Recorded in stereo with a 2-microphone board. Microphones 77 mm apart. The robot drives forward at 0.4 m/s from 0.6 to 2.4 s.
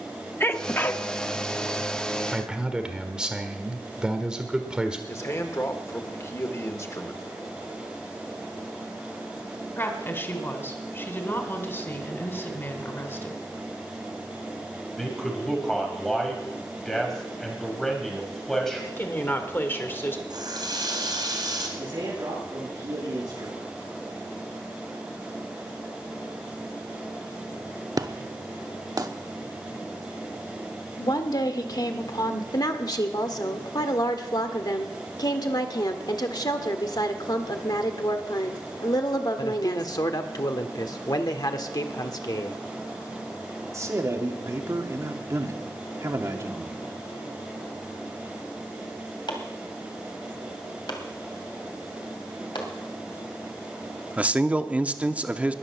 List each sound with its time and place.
0.4 s a sneeze: 30° left (ahead or behind), 0.8 m; by 1.1 s 25° left (ahead or behind), 0.8 m
2.3 s a man speaking: 10° right (ahead or behind), 1.6 m
5.1 s a man speaking: 40° left (ahead or behind), 1.6 m
9.8 s a woman speaking: 30° left (ahead or behind), 2.5 m
15.0 s a man speaking: 5° left (ahead or behind), 4.5 m
19.0 s a woman speaking: 30° left (ahead or behind), 1.8 m
20.3 s a running tap: 65° right (ahead or behind), 3 m
21.8 s a man speaking: 60° right (ahead or behind), 8 m
28.0 s an explosion: 55° right (ahead or behind), 0.8 m
31.0 s a woman speaking: 60° left (ahead or behind), 1.3 m
32.5 s a woman speaking: 60° left (ahead or behind), 1.6 m
39.4 s a man speaking: 55° left (ahead or behind), 1.3 m
43.7 s a man speaking: 45° right (ahead or behind), 1.6 m
49.3 s chopping: 80° left, 2.5 m
54.2 s a man speaking: 15° right (ahead or behind), 0.8 m